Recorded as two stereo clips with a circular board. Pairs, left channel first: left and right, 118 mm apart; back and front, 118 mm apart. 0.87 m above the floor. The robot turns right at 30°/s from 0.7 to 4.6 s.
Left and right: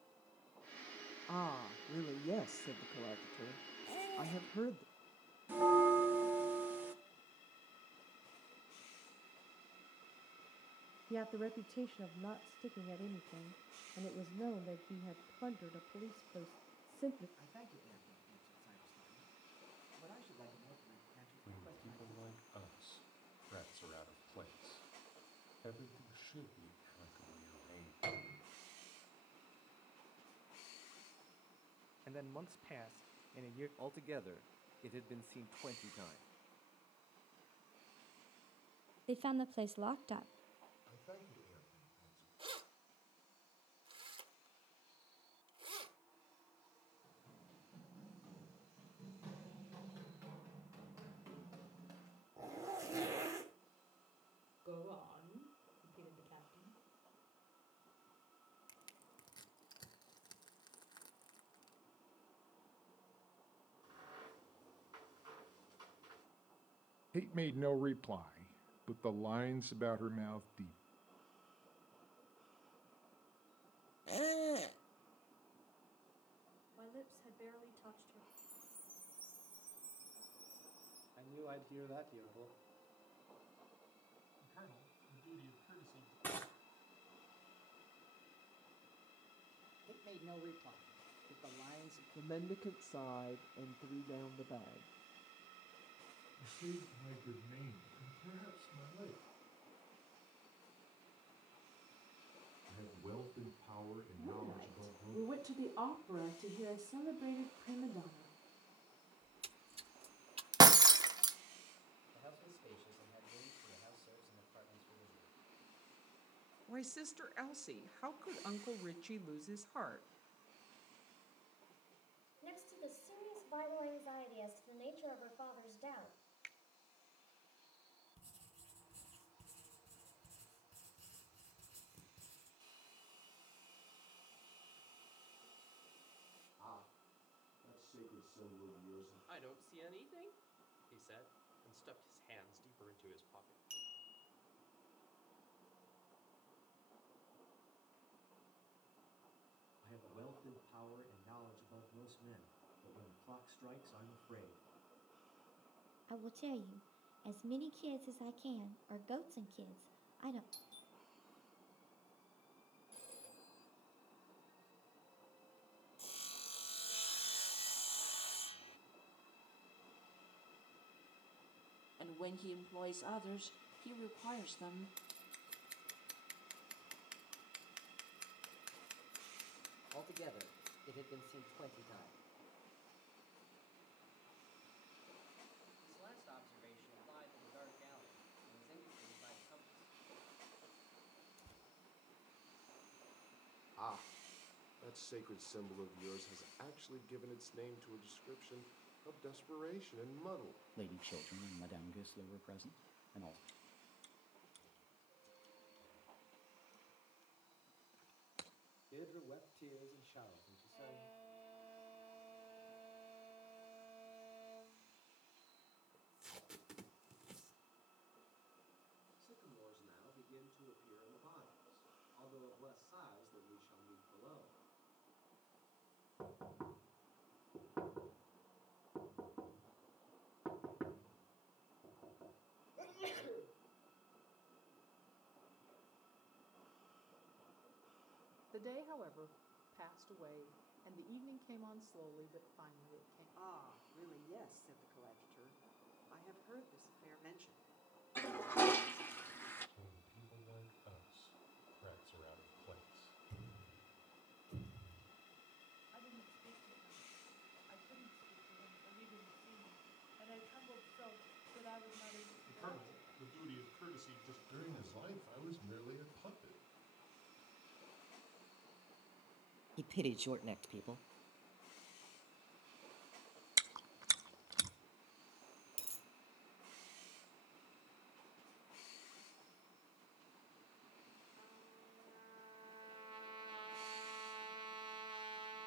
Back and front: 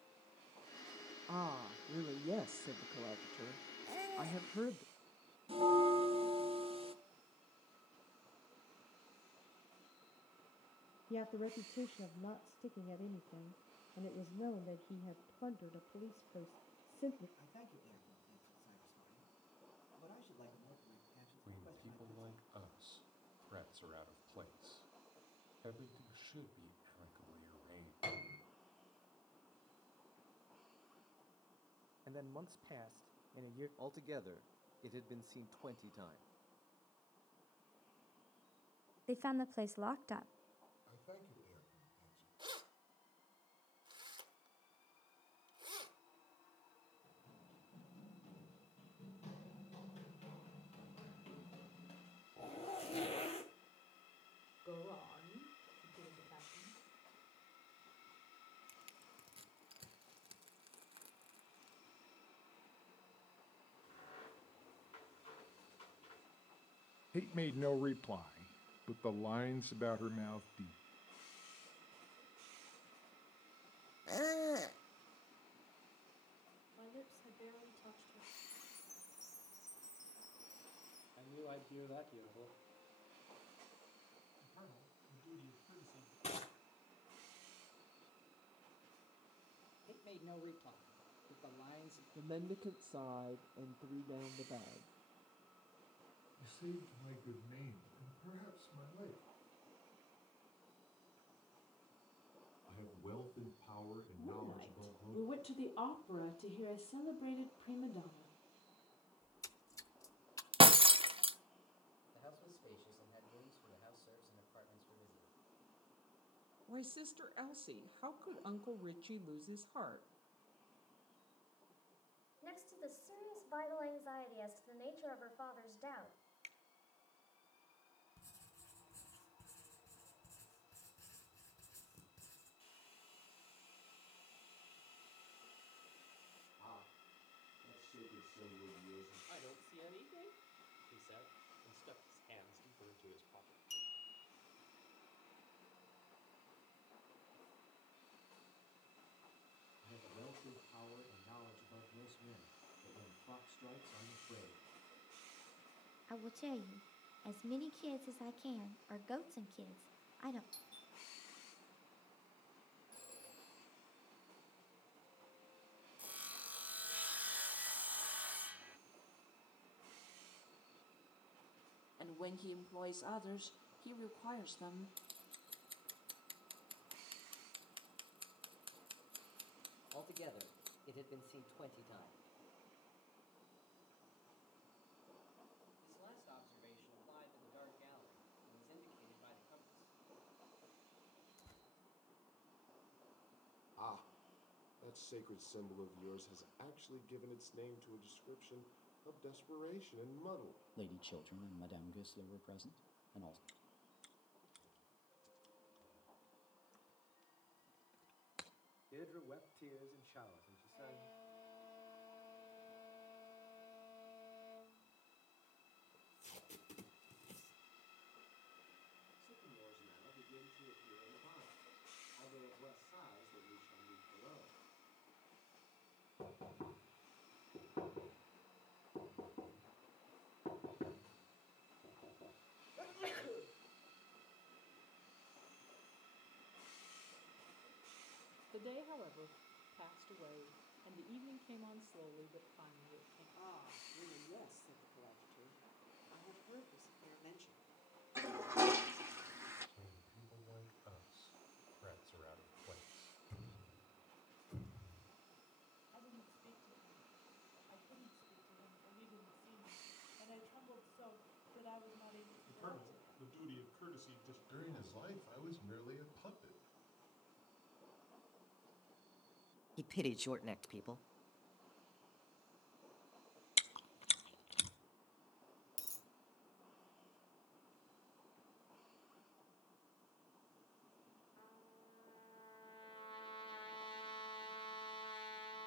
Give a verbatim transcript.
Ah, really, yes, said the coadjutor. I have heard that. He had the reputation of not sticking at anything, and it was known that he had plundered a police post simply... I thank you, but I should like to know when people like us, rats are out of place. Everything should be amicably arranged. And then months passed, and a year altogether, it had been seen twenty times. They found the place locked up. I thank you, Go on, repeated the captain. Kate made no reply, but the lines about her mouth deepened. My lips had barely touched her. I knew I'd hear that, Yertle. Colonel, in duty of courtesy. Kate made no reply, but the lines of the mendicant sighed and threw down the bag. You saved my good name, and perhaps my life. I have wealth and power and knowledge about both. We went to the opera to hear a celebrated prima donna. The house was spacious and had rooms for the house serfs and apartments for the women. Why, Sister Elsie, how could Uncle Richie lose his heart? Next to the serious vital anxiety as to the nature of her father's doubt, I don't see anything, he said, and stuffed his hands deeper into his pocket. I have wealth and power and knowledge above most men, but when the clock strikes, I'm afraid. I will tell you, as many kids as I can, or goats and kids. I don't... And when he employs others, he requires them. Altogether, it had been seen twenty times. This last observation applied to the dark alley and was indicated by the compass. Ah, that sacred symbol of yours has actually given its name to a description of desperation and muddle. Lady Chiltern and Madame Goesler were present, and all. Deirdre wept tears and showers, and she said, sycamores now begin to appear in the vines, although of less size than we shall meet below. The day, however, passed away, and the evening came on slowly, but finally it came. Ah, really, yes, said the coadjutor. I have heard this affair mentioned. When people like us, rats are out of place. I didn't speak to him. I couldn't speak to him, for he didn't see me, and I trembled so that I was not able to. Colonel, the duty of courtesy just during his life, I was merely a puppet. He pitied short-necked people.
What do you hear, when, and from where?
1.3 s a woman speaking: 20° left, 0.6 m; by 4.8 s 120° left, 0.6 m
3.8 s a squeak: 55° left, 0.7 m; by 4.5 s 75° left, 0.7 m
5.5 s a bell: 15° right, 1.5 m
11.1 s a woman speaking: 175° left, 0.9 m
17.4 s a man speaking: 175° right, 5 m
21.4 s a man speaking: 45° left, 1.9 m
28.0 s a piano: 135° right, 6 m
32.1 s a man speaking: 10° right, 0.7 m
33.8 s a man speaking: 25° right, 0.6 m
39.1 s a woman speaking: 65° right, 0.5 m
40.9 s a man speaking: 150° left, 4 m
42.4 s keys jangling: 45° right, 1.4 m
47.0 s running footsteps: 175° right, 5.5 m; by 52.3 s 150° right, 7.5 m
52.4 s a zipper: 150° right, 3 m
54.6 s a woman speaking: 115° right, 3 m
58.7 s crushing: 35° left, 1.2 m
63.8 s a crack: 145° right, 10 m
67.1 s a man speaking: 135° right, 0.6 m
74.1 s a squeak: 120° left, 0.7 m
76.8 s a woman speaking: 160° right, 4 m
78.3 s a chime: 165° right, 5 m
81.2 s a man speaking: 150° right, 2.5 m
84.4 s a man speaking: 170° left, 5 m
86.2 s crushing: 165° left, 3 m
89.9 s a man speaking: 150° right, 2 m
92.2 s a woman speaking: 35° left, 0.7 m
96.4 s a man speaking: 140° right, 7 m
102.7 s a man speaking: 135° right, 6 m
104.2 s a woman speaking: 150° right, 2.5 m
109.2 s a splash: 120° right, 0.9 m
110.5 s breaking glass: 35° right, 0.7 m
112.1 s a man speaking: 130° right, 5 m
116.7 s a woman speaking: 5° right, 1.2 m
122.4 s a woman speaking: 115° left, 3.5 m
126.4 s a finger snap: 5° left, 2 m
128.2 s writing: 115° right, 4.5 m
132.6 s a hair dryer: 145° right, 4.5 m
136.6 s a man speaking: 170° right, 6 m
139.3 s a woman speaking: straight behind, 3 m
143.7 s a clink: 170° right, 4 m
149.8 s a man speaking: 140° right, 5.5 m
156.1 s a woman speaking: 85° right, 1.4 m
160.5 s a doorbell: 140° left, 2.5 m
162.9 s a phone ringing: 130° right, 8.5 m
166.0 s sawing: 75° left, 0.6 m
172.0 s a woman speaking: 135° left, 1.9 m
175.0 s scissors: 10° right, 0.9 m
179.9 s a man speaking: 150° left, 3.5 m
185.8 s a man speaking: 175° right, 5.5 m
191.4 s tearing paper: 120° right, 3 m
193.8 s a man speaking: 175° left, 2 m
200.8 s a man speaking: 165° left, 1.2 m
203.5 s chewing: 85° right, 1.4 m
208.9 s a man speaking: 115° left, 3 m
210.7 s a violin: 125° right, 6.5 m
215.9 s tape being pulled: 175° right, 1.8 m
219.2 s a man speaking: 145° right, 8.5 m
226.2 s knocking: 175° right, 5.5 m
232.8 s a sneeze: 105° left, 3 m
238.5 s a woman speaking: 30° right, 1.5 m
243.4 s a woman speaking: 170° right, 3 m
248.2 s a toilet flushing: 40° left, 0.9 m
249.8 s a man speaking: 125° left, 4 m
253.3 s a thud: 85° right, 1.6 m
255.9 s a woman speaking: 170° left, 4.5 m
262.5 s a man speaking: 175° right, 5.5 m
264.5 s a man speaking: 130° right, 5 m
269.8 s a man speaking: 90° right, 0.6 m
273.6 s chewing: 150° right, 0.6 m
275.8 s a dropped coin: 125° left, 1.2 m
281.4 s a trumpet: 135° right, 3 m